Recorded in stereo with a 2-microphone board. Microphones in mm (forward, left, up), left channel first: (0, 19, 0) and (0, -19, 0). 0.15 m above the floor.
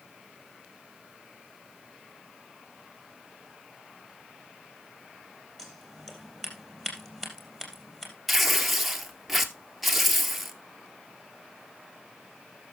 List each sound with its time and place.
5.6 s scissors: 10° left (ahead or behind), 4 m
8.3 s tearing paper: 5° right (ahead or behind), 1.0 m